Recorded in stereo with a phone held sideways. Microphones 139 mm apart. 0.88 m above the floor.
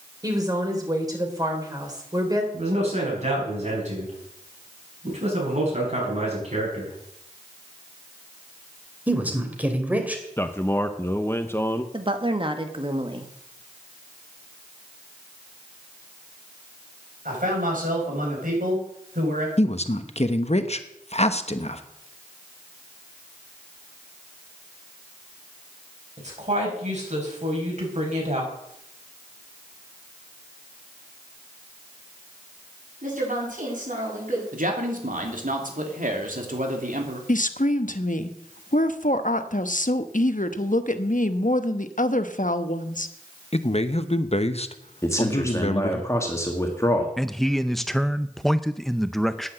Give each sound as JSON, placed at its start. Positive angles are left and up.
{"t": 0.2, "sound": "a woman speaking", "side_deg": -25, "distance_m": 3.5}
{"t": 2.5, "sound": "a man speaking", "side_deg": -55, "distance_m": 6.0}
{"t": 9.1, "sound": "a woman speaking", "side_deg": -10, "distance_m": 3.0}
{"t": 10.4, "sound": "a man speaking", "side_deg": 15, "distance_m": 0.9}
{"t": 11.9, "sound": "a woman speaking", "side_deg": -35, "distance_m": 1.5}
{"t": 17.2, "sound": "a man speaking", "side_deg": -70, "distance_m": 6.0}
{"t": 19.6, "sound": "a woman speaking", "side_deg": 45, "distance_m": 1.1}
{"t": 26.2, "sound": "a woman speaking", "side_deg": -55, "distance_m": 5.5}
{"t": 33.0, "sound": "a woman speaking", "side_deg": -65, "distance_m": 8.5}
{"t": 34.5, "sound": "a man speaking", "side_deg": -65, "distance_m": 2.5}
{"t": 37.3, "sound": "a woman speaking", "side_deg": 65, "distance_m": 1.0}
{"t": 43.5, "sound": "a man speaking", "side_deg": 45, "distance_m": 0.8}
{"t": 45.0, "sound": "a man speaking", "side_deg": 20, "distance_m": 1.9}
{"t": 47.2, "sound": "a man speaking", "side_deg": 0, "distance_m": 0.5}